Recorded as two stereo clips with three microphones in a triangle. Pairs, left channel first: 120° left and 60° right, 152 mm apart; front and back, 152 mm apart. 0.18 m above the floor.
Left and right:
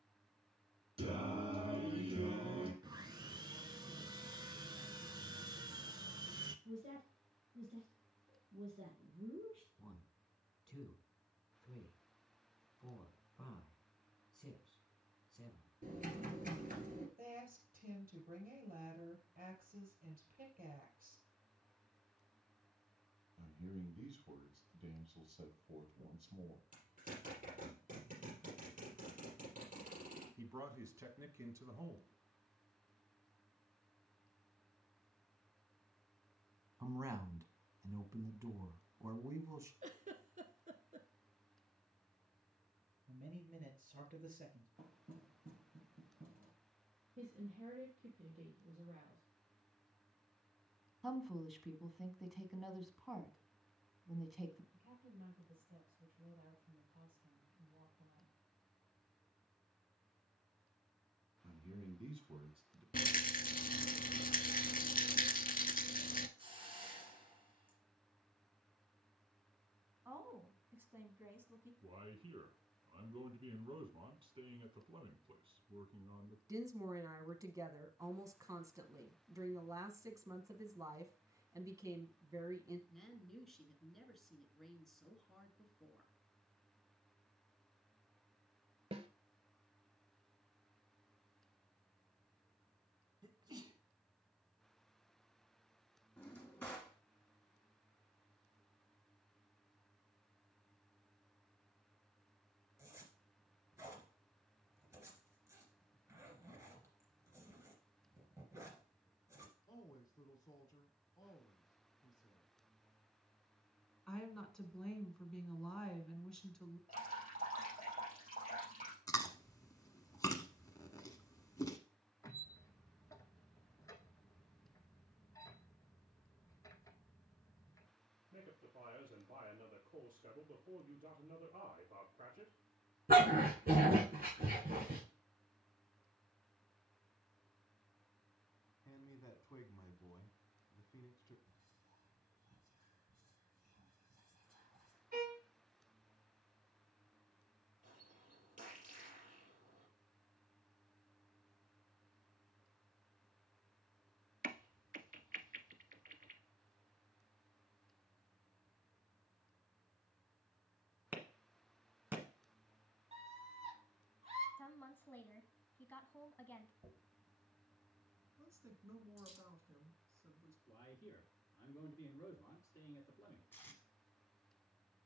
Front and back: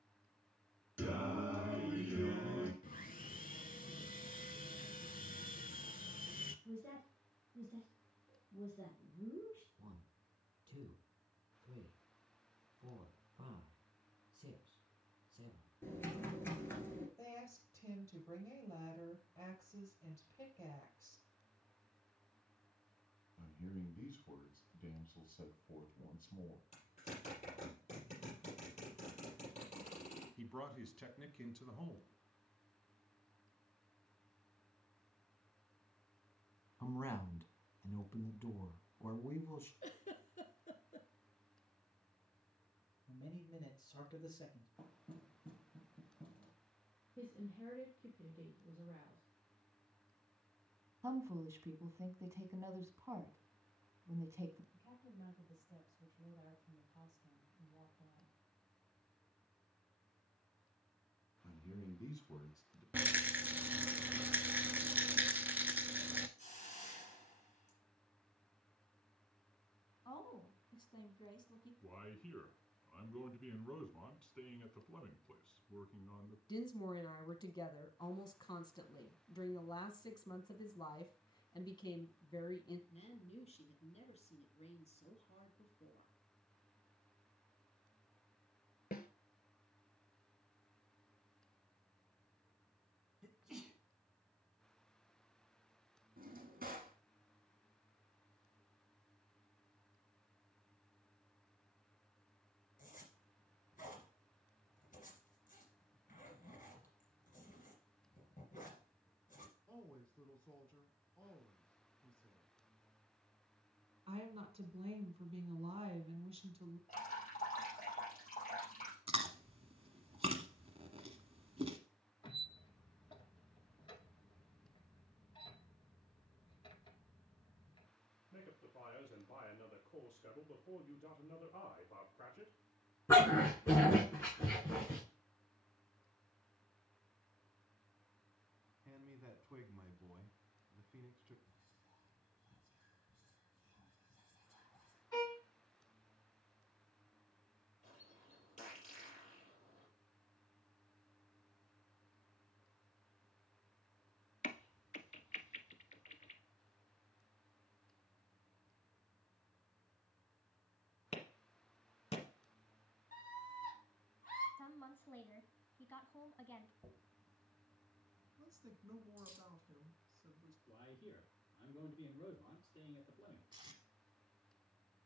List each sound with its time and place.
1.0 s singing: 100° right, 2.5 m
2.8 s sawing: straight ahead, 0.6 m
6.7 s a woman speaking: 75° right, 2 m
9.8 s a man speaking: 155° right, 2.0 m
15.8 s typing on a keyboard: 75° right, 2 m
17.2 s a woman speaking: 70° right, 4 m
23.4 s a man speaking: 20° right, 4.5 m
26.7 s a zipper: 35° right, 6 m
30.4 s a man speaking: 80° right, 1.2 m
36.8 s a man speaking: 45° right, 1.1 m
39.8 s a giggle: 30° right, 0.8 m
43.1 s a man speaking: 60° right, 3 m
44.8 s knocking: 80° right, 3 m
47.2 s a woman speaking: 75° right, 2.5 m
51.0 s a woman speaking: 150° right, 1.1 m
54.7 s a woman speaking: 65° right, 4.5 m
61.4 s a man speaking: 50° right, 1.9 m
62.9 s a rattle: 105° left, 0.5 m
66.4 s a hiss: 15° right, 2.5 m
70.0 s a woman speaking: straight ahead, 1.5 m
71.8 s a man speaking: 80° right, 1.5 m
76.5 s a woman speaking: 20° right, 1.1 m
82.9 s a woman speaking: 30° left, 1.8 m
88.9 s a snare drum: 10° right, 0.7 m
93.2 s a sneeze: 95° right, 1.6 m
96.2 s a drawer: 160° right, 1.8 m
102.8 s a zipper: 5° left, 2.5 m
109.7 s a man speaking: 75° left, 1.4 m
114.1 s a woman speaking: 155° right, 1.7 m
116.9 s dripping: 30° right, 6 m
119.1 s chewing: 175° left, 0.9 m
122.2 s a squeak: 50° left, 0.8 m
128.3 s a man speaking: 35° right, 5 m
133.1 s a dog barking: 70° right, 4 m
138.8 s a man speaking: 110° left, 1.2 m
141.5 s whispering: 50° right, 6 m
145.1 s a violin: 65° right, 4 m
147.8 s a bird: 35° right, 6 m
154.4 s a crack: 35° right, 0.5 m
161.1 s a clap: 10° left, 1.3 m
163.1 s a scream: 20° right, 4.5 m
164.6 s a woman speaking: 60° left, 1.0 m
166.8 s a dropped coin: 100° right, 2.5 m
168.4 s a woman speaking: 125° right, 1.8 m
170.7 s a man speaking: 55° left, 1.8 m
173.5 s tape being pulled: straight behind, 1.2 m